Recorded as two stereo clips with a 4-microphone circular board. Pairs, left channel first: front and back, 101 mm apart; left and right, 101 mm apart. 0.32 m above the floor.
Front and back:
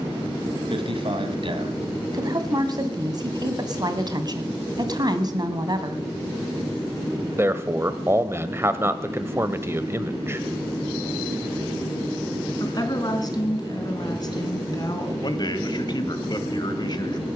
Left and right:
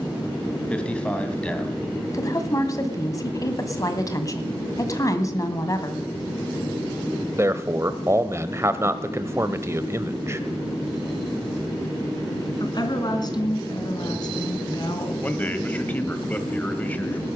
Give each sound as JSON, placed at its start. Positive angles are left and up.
{"t": 0.7, "sound": "a man speaking", "azimuth_deg": 165, "distance_m": 2.5}
{"t": 2.1, "sound": "a woman speaking", "azimuth_deg": 140, "distance_m": 2.0}
{"t": 7.4, "sound": "a man speaking", "azimuth_deg": -130, "distance_m": 1.2}
{"t": 12.6, "sound": "a woman speaking", "azimuth_deg": 45, "distance_m": 3.0}
{"t": 15.2, "sound": "a man speaking", "azimuth_deg": 20, "distance_m": 1.7}